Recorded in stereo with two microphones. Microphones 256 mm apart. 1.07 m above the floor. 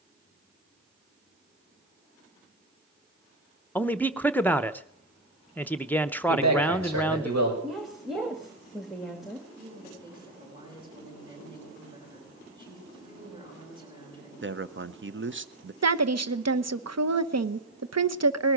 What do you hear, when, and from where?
3.8 s a man speaking: 5° left (ahead or behind), 0.8 m
6.3 s a man speaking: 80° right, 5.5 m
7.6 s a woman speaking: centre (ahead or behind), 2 m
9.6 s a woman speaking: 20° right (ahead or behind), 7 m
14.4 s a man speaking: 45° right (ahead or behind), 0.7 m
15.8 s a woman speaking: 70° right (ahead or behind), 0.8 m